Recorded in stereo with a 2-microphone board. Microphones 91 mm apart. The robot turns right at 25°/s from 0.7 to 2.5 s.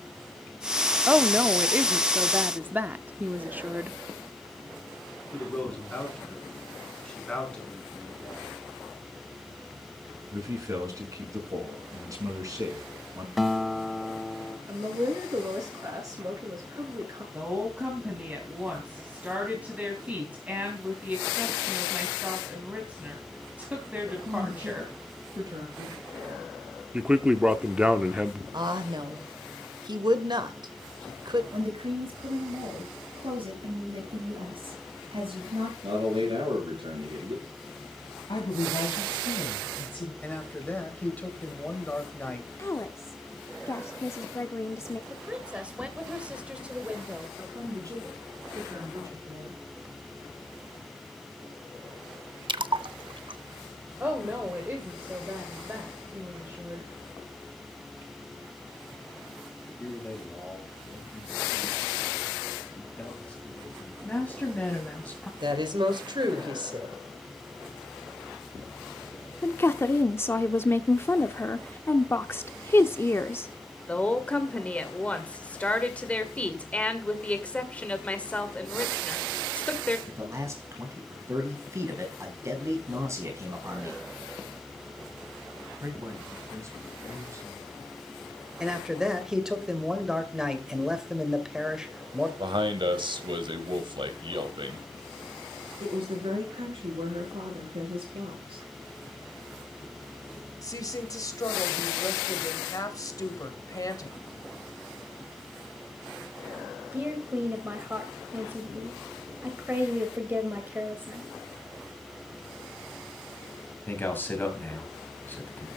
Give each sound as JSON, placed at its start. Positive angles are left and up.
{"t": 1.1, "sound": "a woman speaking", "side_deg": -15, "distance_m": 0.6}
{"t": 5.3, "sound": "a man speaking", "side_deg": 10, "distance_m": 5.0}
{"t": 10.3, "sound": "a man speaking", "side_deg": -40, "distance_m": 6.0}
{"t": 13.4, "sound": "a guitar", "side_deg": 0, "distance_m": 0.8}
{"t": 14.7, "sound": "a woman speaking", "side_deg": -40, "distance_m": 7.0}
{"t": 17.3, "sound": "a woman speaking", "side_deg": -15, "distance_m": 3.0}
{"t": 24.1, "sound": "a woman speaking", "side_deg": -45, "distance_m": 8.0}
{"t": 26.9, "sound": "a man speaking", "side_deg": -10, "distance_m": 1.0}
{"t": 28.5, "sound": "a woman speaking", "side_deg": -55, "distance_m": 1.7}
{"t": 31.5, "sound": "a woman speaking", "side_deg": -75, "distance_m": 8.5}
{"t": 35.8, "sound": "a man speaking", "side_deg": -70, "distance_m": 8.5}
{"t": 38.3, "sound": "a woman speaking", "side_deg": 70, "distance_m": 2.5}
{"t": 40.2, "sound": "a man speaking", "side_deg": 20, "distance_m": 3.0}
{"t": 42.6, "sound": "a woman speaking", "side_deg": 30, "distance_m": 0.8}
{"t": 45.1, "sound": "a woman speaking", "side_deg": -15, "distance_m": 2.5}
{"t": 47.4, "sound": "a woman speaking", "side_deg": -40, "distance_m": 8.0}
{"t": 52.5, "sound": "a splash", "side_deg": -65, "distance_m": 0.7}
{"t": 54.0, "sound": "a woman speaking", "side_deg": -20, "distance_m": 2.5}
{"t": 59.8, "sound": "a man speaking", "side_deg": 5, "distance_m": 7.5}
{"t": 64.0, "sound": "a woman speaking", "side_deg": 10, "distance_m": 3.0}
{"t": 65.4, "sound": "a woman speaking", "side_deg": -60, "distance_m": 2.5}
{"t": 69.4, "sound": "a woman speaking", "side_deg": 25, "distance_m": 0.8}
{"t": 73.9, "sound": "a woman speaking", "side_deg": 15, "distance_m": 2.0}
{"t": 80.1, "sound": "a man speaking", "side_deg": -35, "distance_m": 4.5}
{"t": 85.8, "sound": "a man speaking", "side_deg": -35, "distance_m": 4.0}
{"t": 88.6, "sound": "a man speaking", "side_deg": -5, "distance_m": 2.0}
{"t": 92.4, "sound": "a man speaking", "side_deg": -65, "distance_m": 2.0}
{"t": 95.8, "sound": "a woman speaking", "side_deg": -80, "distance_m": 7.0}
{"t": 100.6, "sound": "a woman speaking", "side_deg": 40, "distance_m": 2.5}
{"t": 106.9, "sound": "a woman speaking", "side_deg": -20, "distance_m": 2.0}
{"t": 113.9, "sound": "a man speaking", "side_deg": 20, "distance_m": 3.5}